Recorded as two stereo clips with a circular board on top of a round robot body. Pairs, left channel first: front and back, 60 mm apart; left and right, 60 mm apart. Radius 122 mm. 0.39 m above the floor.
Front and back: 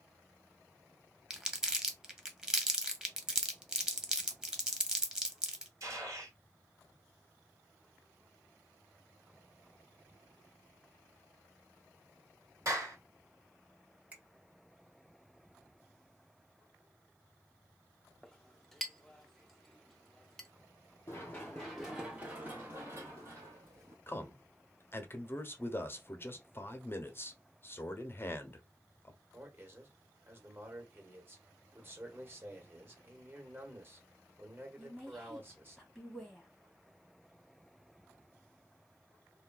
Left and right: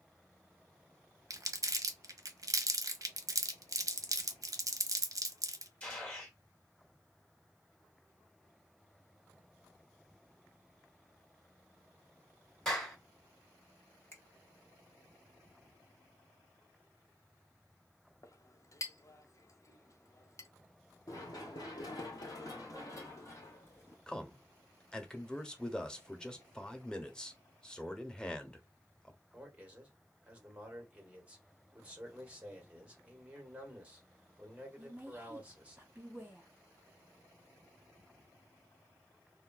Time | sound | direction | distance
1.3 | crumpling | 105° right | 0.8 m
5.8 | a gunshot | 160° left | 1.6 m
12.7 | a clap | 170° left | 1.9 m
14.1 | a finger snap | 120° left | 1.5 m
18.2 | a clink | 80° left | 0.6 m
21.1 | running footsteps | 55° left | 0.7 m
24.1 | a man speaking | 20° left | 0.9 m
29.3 | a man speaking | 150° right | 1.4 m
34.8 | a woman speaking | 90° right | 1.3 m